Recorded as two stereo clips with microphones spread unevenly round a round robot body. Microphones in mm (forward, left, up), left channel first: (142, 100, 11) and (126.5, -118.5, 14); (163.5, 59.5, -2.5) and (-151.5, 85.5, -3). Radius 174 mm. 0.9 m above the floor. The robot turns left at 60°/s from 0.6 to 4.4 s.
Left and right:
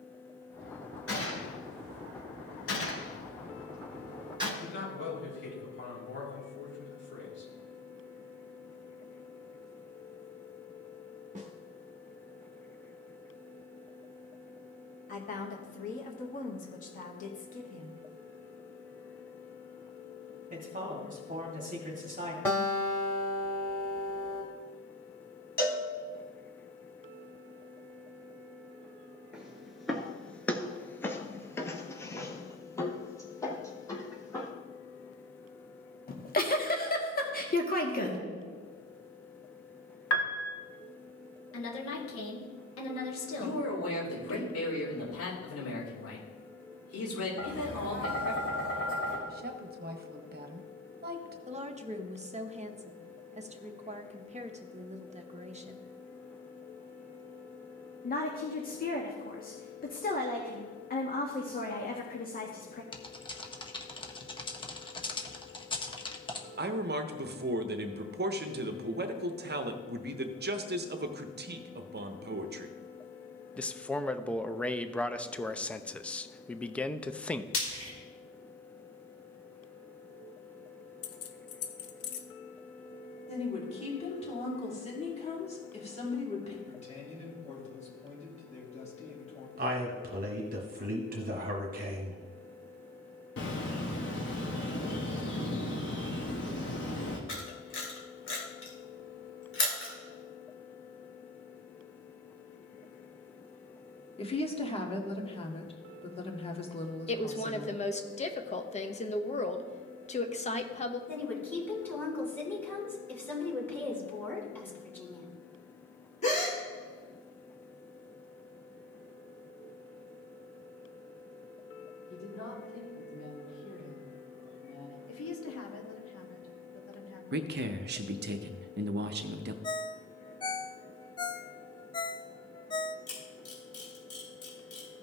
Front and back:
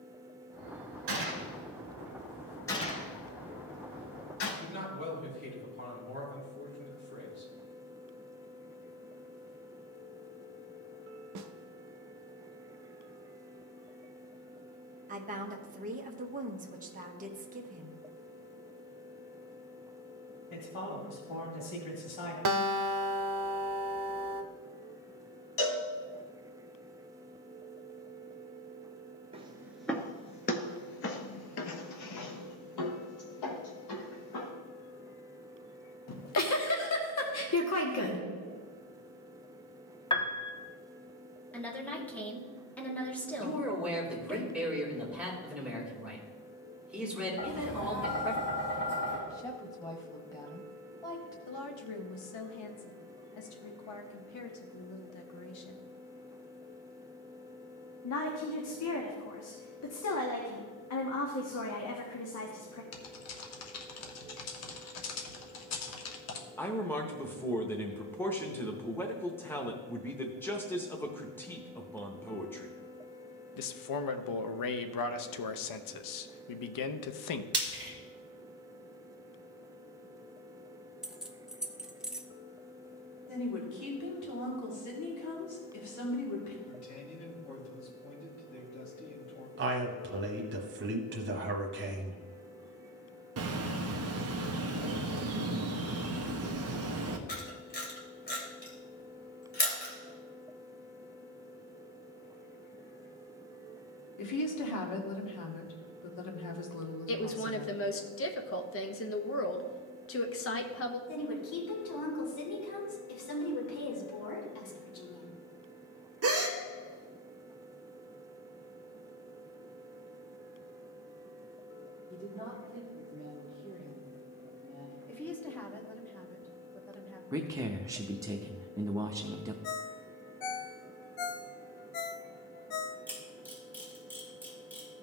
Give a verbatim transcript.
Could not well have hit upon a more unfortunate phrase. I bound up three of the wounds which thou didst give him. Its followers formed a secret society. You're quite good. Another night came, and another still. You were aware of the great barrier in the path of an American writer. He has read, if at all, and preference. Shepherd's wife looked at him. Liked the large room was so handsome as to require comparatively little decoration. Not a kindred spirit, of course, but still I like him, and I'm awfully sorry I ever criticized his prick. I remarked before that in proportion to the poetical talent would be the justice of a critique upon poetry. This formidable array brought us to our senses. We begin to think. Then he would keep him till Uncle Sidney comes, if somebody would pick. D'Artagnan and Porthos pointed to their dusty and torn. I played the flute to the hurricane. If he is to have it, let him have it, but let him have as little as It was possible. One of the most difficult things in the world to excite public. Then he would keep him till Uncle Sidney comes, if somebody would pay his board, asked Virginia. He did not think that the man would hear him. If he is to have it, let him have it, but let him have it. Great care should be taken in the washing of devils.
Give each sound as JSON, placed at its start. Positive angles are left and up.
{"t": 1.1, "sound": "a gunshot", "azimuth_deg": 175, "distance_m": 2.5}
{"t": 4.6, "sound": "a man speaking", "azimuth_deg": 50, "distance_m": 4.5}
{"t": 11.3, "sound": "a snare drum", "azimuth_deg": -155, "distance_m": 0.5}
{"t": 15.1, "sound": "a woman speaking", "azimuth_deg": 120, "distance_m": 1.1}
{"t": 20.5, "sound": "a man speaking", "azimuth_deg": -40, "distance_m": 2.0}
{"t": 22.4, "sound": "a guitar", "azimuth_deg": 170, "distance_m": 0.9}
{"t": 25.6, "sound": "a cowbell", "azimuth_deg": 40, "distance_m": 2.5}
{"t": 29.3, "sound": "footsteps", "azimuth_deg": -170, "distance_m": 0.8}
{"t": 36.1, "sound": "a giggle", "azimuth_deg": 35, "distance_m": 1.5}
{"t": 40.1, "sound": "a piano", "azimuth_deg": 70, "distance_m": 1.3}
{"t": 41.5, "sound": "a woman speaking", "azimuth_deg": 80, "distance_m": 2.0}
{"t": 43.4, "sound": "a man speaking", "azimuth_deg": 90, "distance_m": 3.0}
{"t": 47.4, "sound": "tapping", "azimuth_deg": 50, "distance_m": 4.5}
{"t": 49.3, "sound": "a woman speaking", "azimuth_deg": -80, "distance_m": 1.1}
{"t": 51.5, "sound": "a woman speaking", "azimuth_deg": -35, "distance_m": 1.0}
{"t": 58.0, "sound": "a woman speaking", "azimuth_deg": 35, "distance_m": 1.3}
{"t": 62.9, "sound": "typing on a keyboard", "azimuth_deg": 20, "distance_m": 1.2}
{"t": 66.6, "sound": "a man speaking", "azimuth_deg": -85, "distance_m": 0.7}
{"t": 73.6, "sound": "a man speaking", "azimuth_deg": 0, "distance_m": 0.7}
{"t": 77.5, "sound": "frying", "azimuth_deg": 120, "distance_m": 1.9}
{"t": 81.0, "sound": "keys jangling", "azimuth_deg": 85, "distance_m": 0.8}
{"t": 83.3, "sound": "a woman speaking", "azimuth_deg": 25, "distance_m": 2.5}
{"t": 86.7, "sound": "a man speaking", "azimuth_deg": 25, "distance_m": 4.0}
{"t": 89.6, "sound": "a man speaking", "azimuth_deg": -135, "distance_m": 0.9}
{"t": 93.4, "sound": "a bird", "azimuth_deg": 135, "distance_m": 0.9}
{"t": 97.3, "sound": "a camera shutter", "azimuth_deg": 55, "distance_m": 2.5}
{"t": 104.2, "sound": "a woman speaking", "azimuth_deg": 20, "distance_m": 1.8}
{"t": 107.1, "sound": "a woman speaking", "azimuth_deg": 35, "distance_m": 1.1}
{"t": 111.1, "sound": "a woman speaking", "azimuth_deg": 5, "distance_m": 3.5}
{"t": 116.2, "sound": "a gasp", "azimuth_deg": 145, "distance_m": 1.4}
{"t": 122.1, "sound": "a woman speaking", "azimuth_deg": 60, "distance_m": 2.5}
{"t": 125.1, "sound": "a woman speaking", "azimuth_deg": 80, "distance_m": 1.6}
{"t": 127.3, "sound": "a man speaking", "azimuth_deg": -105, "distance_m": 0.5}
{"t": 129.6, "sound": "a ringtone", "azimuth_deg": 15, "distance_m": 0.8}
{"t": 133.1, "sound": "a camera shutter", "azimuth_deg": 80, "distance_m": 4.5}